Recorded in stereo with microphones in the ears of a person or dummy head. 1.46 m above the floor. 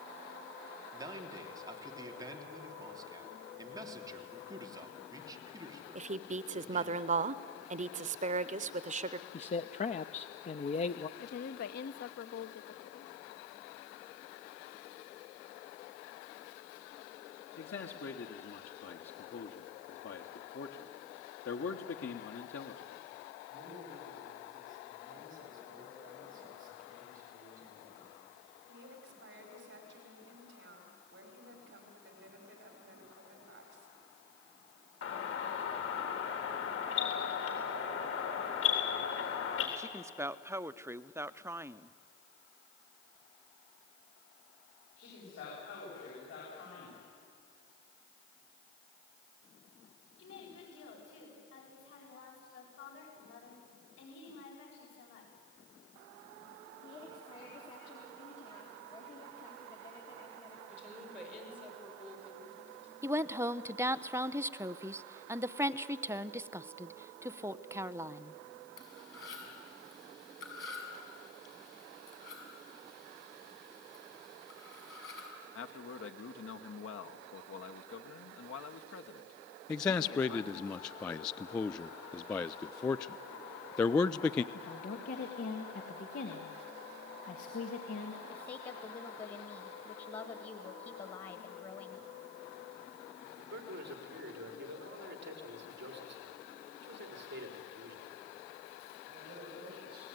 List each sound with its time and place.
0.9 s a man speaking: 15° right (ahead or behind), 3 m
6.0 s a woman speaking: 40° right (ahead or behind), 0.8 m
9.3 s a man speaking: 25° left (ahead or behind), 0.5 m
11.2 s a woman speaking: 55° left (ahead or behind), 0.8 m
17.6 s a man speaking: 60° left (ahead or behind), 1.4 m
23.5 s a man speaking: 45° right (ahead or behind), 6.5 m
28.7 s a woman speaking: 65° right (ahead or behind), 5 m
35.0 s a doorbell: 65° left (ahead or behind), 4 m
39.8 s a woman speaking: 20° right (ahead or behind), 0.5 m
45.0 s a woman speaking: 85° left, 8.5 m
50.2 s a woman speaking: 85° left, 8 m
56.8 s a woman speaking: 40° left (ahead or behind), 4 m
60.7 s a woman speaking: 10° left (ahead or behind), 6.5 m
63.0 s a woman speaking: 10° right (ahead or behind), 0.7 m
68.8 s cutlery clinking: 25° left (ahead or behind), 6.5 m
75.5 s a man speaking: 70° left (ahead or behind), 1.2 m
79.7 s a man speaking: 25° left (ahead or behind), 0.5 m
84.5 s a woman speaking: 65° left (ahead or behind), 2 m
88.2 s a woman speaking: 20° left (ahead or behind), 1.1 m
93.4 s a man speaking: 60° right (ahead or behind), 4 m
99.0 s a man speaking: 30° right (ahead or behind), 9 m